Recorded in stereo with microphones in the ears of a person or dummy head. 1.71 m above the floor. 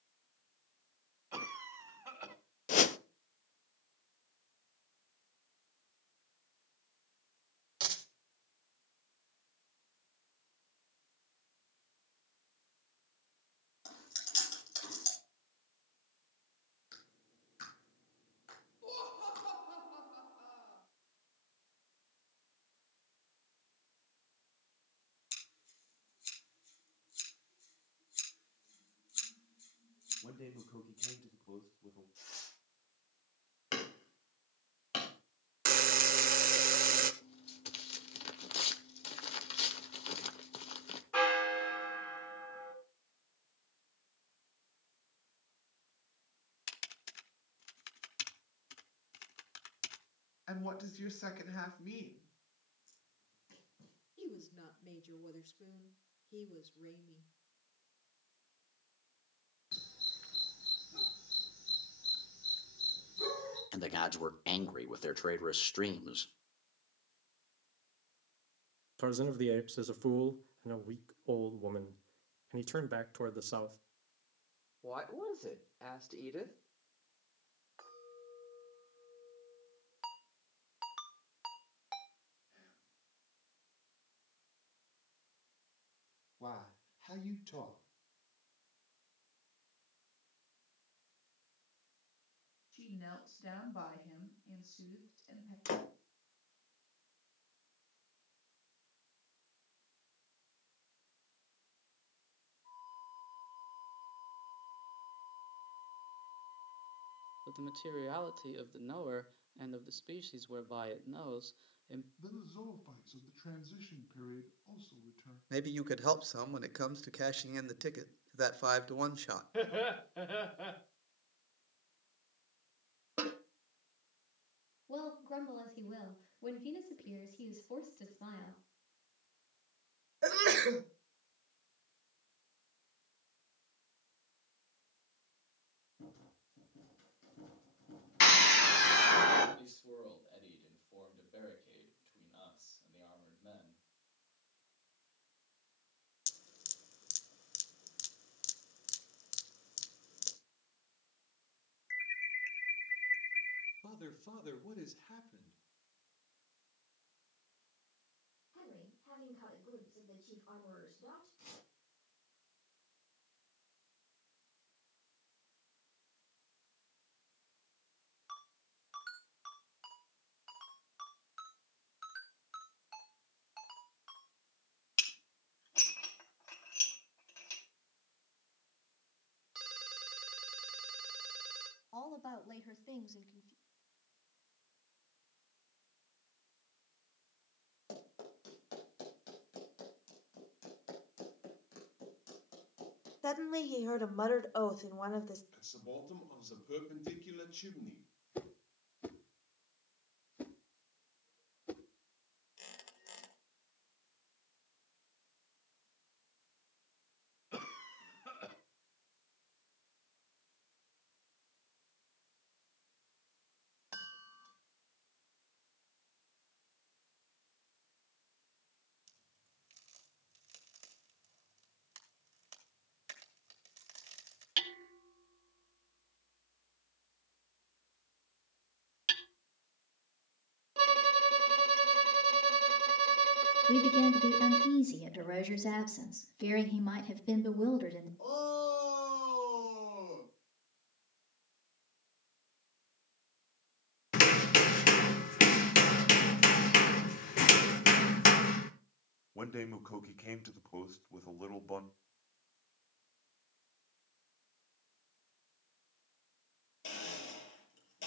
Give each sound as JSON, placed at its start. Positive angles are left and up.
{"t": 1.3, "sound": "a cough", "side_deg": -15, "distance_m": 3.0}
{"t": 2.7, "sound": "a whoosh", "side_deg": 45, "distance_m": 0.6}
{"t": 7.8, "sound": "a dropped coin", "side_deg": -30, "distance_m": 2.0}
{"t": 13.8, "sound": "chewing", "side_deg": 70, "distance_m": 9.5}
{"t": 16.9, "sound": "a clap", "side_deg": 55, "distance_m": 8.5}
{"t": 18.8, "sound": "laughter", "side_deg": 60, "distance_m": 7.0}
{"t": 25.3, "sound": "scissors", "side_deg": 65, "distance_m": 5.5}
{"t": 30.2, "sound": "a man speaking", "side_deg": 45, "distance_m": 1.4}
{"t": 32.1, "sound": "tearing paper", "side_deg": 85, "distance_m": 4.5}
{"t": 33.7, "sound": "hammering", "side_deg": 45, "distance_m": 3.5}
{"t": 35.6, "sound": "a buzzer", "side_deg": -50, "distance_m": 0.6}
{"t": 37.2, "sound": "tearing paper", "side_deg": 35, "distance_m": 0.8}
{"t": 41.1, "sound": "a bell", "side_deg": 5, "distance_m": 5.0}
{"t": 46.7, "sound": "typing on a keyboard", "side_deg": 70, "distance_m": 0.7}
{"t": 50.5, "sound": "a woman speaking", "side_deg": 80, "distance_m": 2.5}
{"t": 52.9, "sound": "footsteps", "side_deg": 65, "distance_m": 6.0}
{"t": 54.2, "sound": "a woman speaking", "side_deg": 40, "distance_m": 3.0}
{"t": 59.7, "sound": "a dog barking", "side_deg": 65, "distance_m": 5.0}
{"t": 63.7, "sound": "a man speaking", "side_deg": 30, "distance_m": 0.8}
{"t": 69.0, "sound": "a man speaking", "side_deg": -85, "distance_m": 0.5}
{"t": 74.8, "sound": "a woman speaking", "side_deg": 5, "distance_m": 1.1}
{"t": 77.8, "sound": "a clink", "side_deg": -20, "distance_m": 3.0}
{"t": 80.0, "sound": "a ringtone", "side_deg": -5, "distance_m": 1.1}
{"t": 82.5, "sound": "whispering", "side_deg": 85, "distance_m": 5.5}
{"t": 86.4, "sound": "a man speaking", "side_deg": 35, "distance_m": 2.5}
{"t": 92.7, "sound": "a woman speaking", "side_deg": 80, "distance_m": 2.5}
{"t": 95.7, "sound": "a door slam", "side_deg": 50, "distance_m": 1.3}
{"t": 102.6, "sound": "a flute", "side_deg": 70, "distance_m": 9.0}
{"t": 107.5, "sound": "a man speaking", "side_deg": -30, "distance_m": 0.7}
{"t": 112.2, "sound": "a man speaking", "side_deg": 30, "distance_m": 1.7}
{"t": 115.5, "sound": "a man speaking", "side_deg": -75, "distance_m": 0.8}
{"t": 119.5, "sound": "laughter", "side_deg": 0, "distance_m": 2.5}
{"t": 123.2, "sound": "a snare drum", "side_deg": -15, "distance_m": 3.5}
{"t": 124.9, "sound": "a woman speaking", "side_deg": 50, "distance_m": 2.5}
{"t": 130.2, "sound": "a sneeze", "side_deg": -70, "distance_m": 1.7}
{"t": 136.0, "sound": "a rattle", "side_deg": 80, "distance_m": 9.0}
{"t": 138.2, "sound": "a scream", "side_deg": 70, "distance_m": 3.5}
{"t": 139.6, "sound": "a man speaking", "side_deg": 40, "distance_m": 8.0}
{"t": 146.3, "sound": "dripping", "side_deg": 75, "distance_m": 0.7}
{"t": 151.9, "sound": "an alarm", "side_deg": 55, "distance_m": 1.6}
{"t": 153.8, "sound": "a man speaking", "side_deg": 45, "distance_m": 4.0}
{"t": 158.5, "sound": "a woman speaking", "side_deg": 80, "distance_m": 8.5}
{"t": 161.4, "sound": "chopping", "side_deg": 50, "distance_m": 7.0}
{"t": 168.3, "sound": "a ringtone", "side_deg": 0, "distance_m": 6.0}
{"t": 175.0, "sound": "dishes clattering", "side_deg": 15, "distance_m": 2.5}
{"t": 179.6, "sound": "a ringtone", "side_deg": -5, "distance_m": 3.0}
{"t": 181.9, "sound": "a woman speaking", "side_deg": 15, "distance_m": 1.4}
{"t": 187.9, "sound": "running footsteps", "side_deg": 65, "distance_m": 4.5}
{"t": 193.2, "sound": "a woman speaking", "side_deg": 20, "distance_m": 1.3}
{"t": 195.5, "sound": "a man speaking", "side_deg": 65, "distance_m": 6.5}
{"t": 197.1, "sound": "a whoosh", "side_deg": 10, "distance_m": 0.7}
{"t": 202.6, "sound": "a squeak", "side_deg": 65, "distance_m": 1.4}
{"t": 207.5, "sound": "a cough", "side_deg": 15, "distance_m": 3.5}
{"t": 213.9, "sound": "a chime", "side_deg": -15, "distance_m": 2.5}
{"t": 219.1, "sound": "a crack", "side_deg": -35, "distance_m": 2.0}
{"t": 224.6, "sound": "hammering", "side_deg": -50, "distance_m": 0.9}
{"t": 230.8, "sound": "a violin", "side_deg": -35, "distance_m": 0.6}
{"t": 233.7, "sound": "a woman speaking", "side_deg": 25, "distance_m": 2.5}
{"t": 238.2, "sound": "a shout", "side_deg": 85, "distance_m": 9.0}
{"t": 244.1, "sound": "hammering", "side_deg": 55, "distance_m": 0.7}
{"t": 249.3, "sound": "a man speaking", "side_deg": 10, "distance_m": 1.0}
{"t": 256.8, "sound": "a blender", "side_deg": 75, "distance_m": 7.5}